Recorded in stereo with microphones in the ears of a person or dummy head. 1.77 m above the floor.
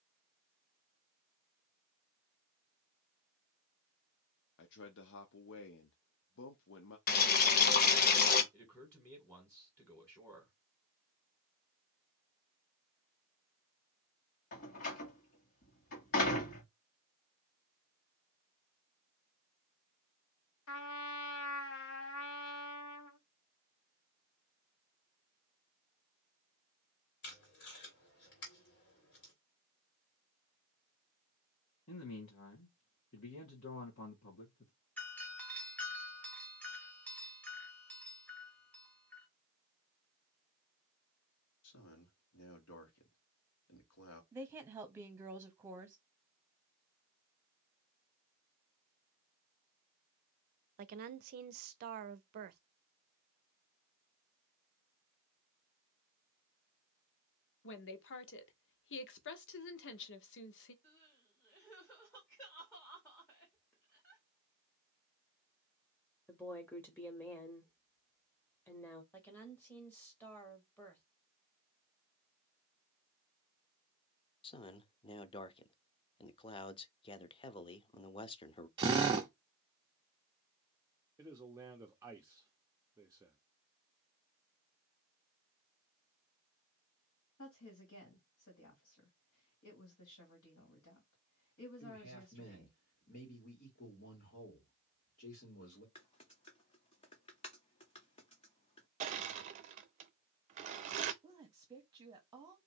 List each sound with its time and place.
4.6 s a man speaking: 65° left (ahead or behind), 0.6 m
7.1 s boiling: 50° left (ahead or behind), 1.0 m
8.5 s a man speaking: 5° left (ahead or behind), 1.8 m
14.5 s a door slam: 55° left (ahead or behind), 1.9 m
20.7 s a trumpet: 60° left (ahead or behind), 0.9 m
27.2 s tape being pulled: 50° left (ahead or behind), 2 m
31.9 s a man speaking: 45° left (ahead or behind), 1.4 m
35.0 s a doorbell: 10° left (ahead or behind), 0.9 m
41.6 s a man speaking: 70° left (ahead or behind), 1.5 m
44.3 s a woman speaking: 15° right (ahead or behind), 1.0 m
50.8 s a woman speaking: 45° right (ahead or behind), 0.5 m
57.6 s a woman speaking: 70° left (ahead or behind), 1.0 m
60.8 s crying: 10° left (ahead or behind), 1.3 m
66.3 s a woman speaking: 10° left (ahead or behind), 0.7 m
69.1 s a woman speaking: 10° left (ahead or behind), 1.4 m
74.4 s a man speaking: 25° left (ahead or behind), 0.6 m
78.8 s a drill: 15° right (ahead or behind), 0.5 m
81.2 s a man speaking: 5° right (ahead or behind), 0.6 m
87.4 s a woman speaking: 70° left (ahead or behind), 2 m
91.8 s a man speaking: 50° left (ahead or behind), 2 m
96.0 s typing on a keyboard: 25° left (ahead or behind), 0.8 m
99.0 s crushing: 35° right (ahead or behind), 0.6 m
101.2 s a woman speaking: 15° right (ahead or behind), 1.0 m